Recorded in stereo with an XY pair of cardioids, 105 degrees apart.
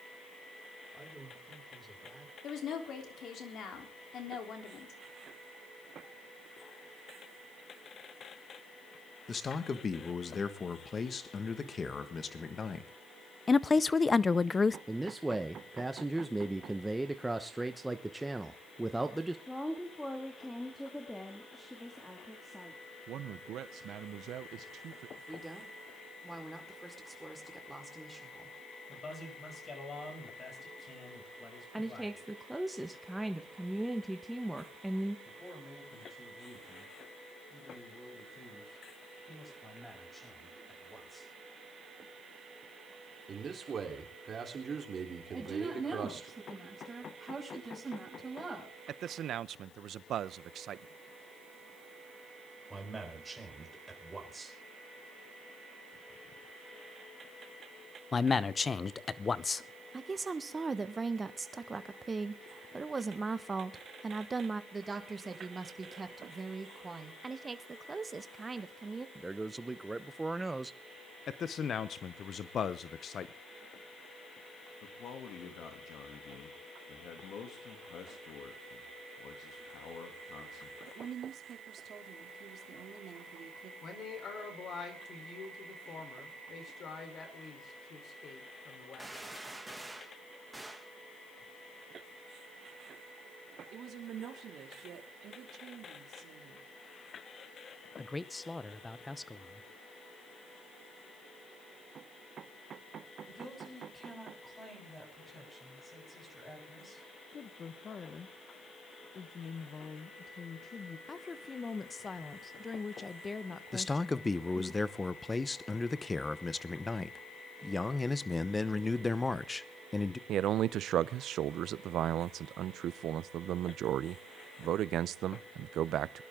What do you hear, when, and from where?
0.9 s a man speaking: straight ahead, 5.5 m
2.4 s a woman speaking: 65° left, 3.5 m
9.3 s a man speaking: 40° left, 1.7 m
13.5 s a woman speaking: 30° left, 0.6 m
14.9 s a man speaking: 10° right, 0.9 m
19.5 s a woman speaking: 10° left, 2.5 m
23.1 s a man speaking: 70° right, 0.9 m
25.2 s a woman speaking: 5° right, 4.5 m
28.9 s a man speaking: 40° left, 6.5 m
31.7 s a woman speaking: 5° right, 1.3 m
35.2 s a man speaking: 35° left, 8 m
39.6 s a man speaking: 15° left, 7.5 m
43.3 s a man speaking: 45° right, 3.5 m
45.3 s a woman speaking: 15° right, 6.5 m
48.9 s a man speaking: 65° right, 0.7 m
52.7 s a man speaking: 15° right, 4.5 m
58.1 s a man speaking: 35° left, 0.9 m
59.9 s a woman speaking: 25° right, 1.4 m
64.7 s a woman speaking: 25° right, 2 m
67.2 s a woman speaking: 25° right, 1.2 m
69.2 s a man speaking: 15° right, 0.8 m
71.3 s a man speaking: 55° left, 0.7 m
74.8 s a man speaking: 70° left, 2.5 m
80.9 s a woman speaking: 55° right, 3 m
83.8 s a man speaking: 60° left, 4 m
89.0 s a gunshot: 5° right, 2 m
93.7 s a woman speaking: 65° right, 2.5 m
98.0 s a man speaking: 20° left, 0.9 m
103.3 s a woman speaking: 20° left, 9.5 m
107.3 s a woman speaking: 45° left, 1.3 m
111.1 s a woman speaking: 30° left, 1.4 m
113.7 s a man speaking: 20° left, 0.8 m
120.3 s a man speaking: 65° right, 0.6 m